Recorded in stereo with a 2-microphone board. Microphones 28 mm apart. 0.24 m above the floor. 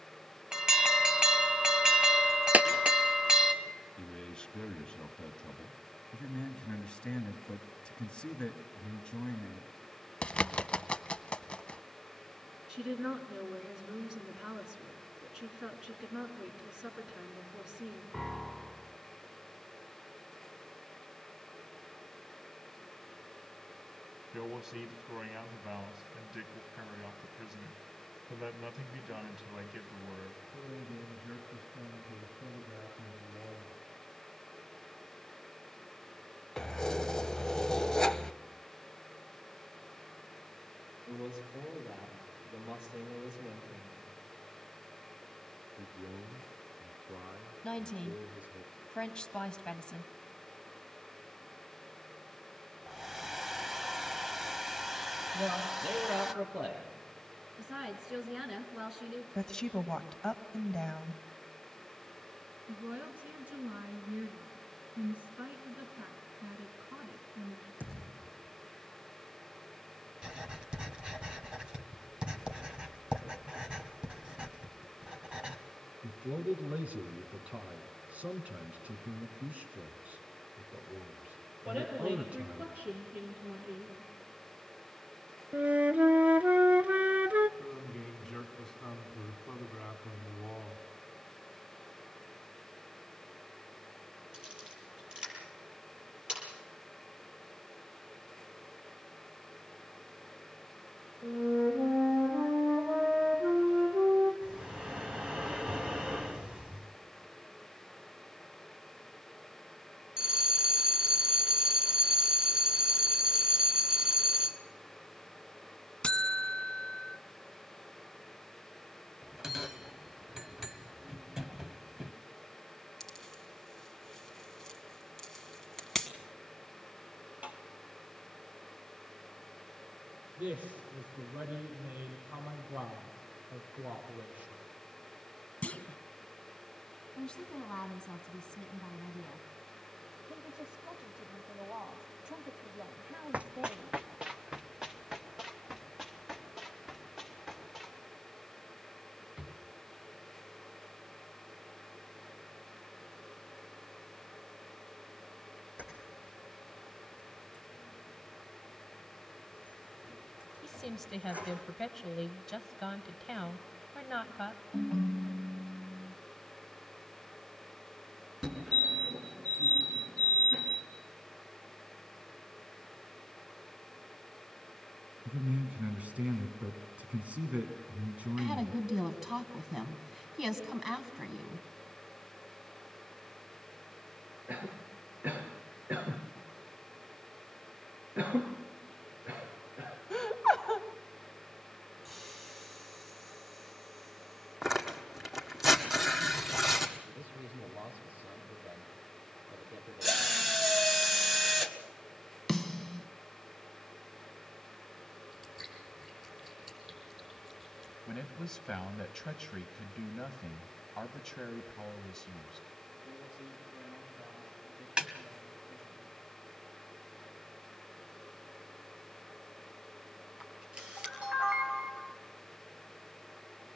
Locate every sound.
0.5 s an alarm: 25° right (ahead or behind), 1.5 m
2.5 s a dropped coin: 70° right (ahead or behind), 1.1 m
4.0 s a man speaking: 30° left (ahead or behind), 1.4 m
6.1 s a man speaking: 35° left (ahead or behind), 1.2 m
10.2 s a bird: 45° left (ahead or behind), 0.7 m
12.7 s a woman speaking: 20° right (ahead or behind), 2 m
18.1 s a piano: 5° left (ahead or behind), 0.7 m
24.3 s a man speaking: 15° right (ahead or behind), 1.3 m
30.5 s a man speaking: 5° left (ahead or behind), 3.5 m
36.6 s keys jangling: 20° left (ahead or behind), 0.7 m
41.1 s a man speaking: 30° right (ahead or behind), 7.5 m
45.8 s a man speaking: 60° right (ahead or behind), 2.5 m
47.6 s a woman speaking: 30° left (ahead or behind), 1.1 m
52.9 s a hair dryer: 10° right (ahead or behind), 0.6 m
55.3 s a man speaking: 60° right (ahead or behind), 5.5 m
57.6 s a woman speaking: 20° right (ahead or behind), 3 m
59.4 s a woman speaking: 20° left (ahead or behind), 1.1 m
62.7 s a woman speaking: 65° right (ahead or behind), 2.5 m
67.8 s a thud: 85° right, 5.5 m
70.2 s writing: 35° right (ahead or behind), 1.9 m
76.0 s a man speaking: 60° right (ahead or behind), 3 m
81.7 s a woman speaking: 65° right (ahead or behind), 5.5 m
85.5 s a flute: 70° right (ahead or behind), 0.5 m
87.6 s a man speaking: 10° left (ahead or behind), 2 m
94.3 s a camera shutter: 30° right (ahead or behind), 6.5 m
101.2 s a flute: 75° right (ahead or behind), 8 m
104.4 s breathing: 35° right (ahead or behind), 1.8 m
110.2 s a bell: 30° right (ahead or behind), 0.8 m
116.0 s a buzzer: 35° left (ahead or behind), 0.8 m
119.2 s a bell: 20° right (ahead or behind), 0.9 m
123.0 s a pop: 10° left (ahead or behind), 1.5 m
127.4 s tapping: 60° right (ahead or behind), 1.8 m
130.4 s a man speaking: 70° right (ahead or behind), 6.5 m
135.6 s a clunk: 60° left (ahead or behind), 0.6 m
137.2 s a woman speaking: 30° left (ahead or behind), 1.9 m
140.3 s a woman speaking: 35° right (ahead or behind), 1.1 m
143.3 s running footsteps: 60° right (ahead or behind), 0.6 m; by 148.0 s 10° right (ahead or behind), 5 m
149.4 s a drawer: 30° right (ahead or behind), 1.2 m
155.8 s keys jangling: 70° right (ahead or behind), 7.5 m
160.6 s a woman speaking: 10° left (ahead or behind), 1.0 m
164.7 s a ringtone: 20° left (ahead or behind), 0.6 m
168.4 s a fire alarm: 25° right (ahead or behind), 5.5 m
175.2 s a man speaking: 55° right (ahead or behind), 2.5 m
178.4 s a woman speaking: 10° right (ahead or behind), 1.8 m
184.5 s a cough: 75° right (ahead or behind), 3.5 m
190.1 s laughter: 20° left (ahead or behind), 0.9 m
192.1 s a hiss: 10° right (ahead or behind), 8 m
194.6 s tearing paper: 10° right (ahead or behind), 1.9 m
197.1 s a man speaking: 75° right (ahead or behind), 4.5 m
200.0 s a drill: 5° right (ahead or behind), 1.8 m
202.5 s a snare drum: 5° left (ahead or behind), 0.9 m
205.3 s chewing: 10° right (ahead or behind), 5.5 m
208.1 s a man speaking: 15° left (ahead or behind), 1.1 m
213.0 s a man speaking: 40° right (ahead or behind), 9.5 m
215.0 s a snare drum: 35° right (ahead or behind), 1.6 m
220.4 s a camera shutter: 40° right (ahead or behind), 3 m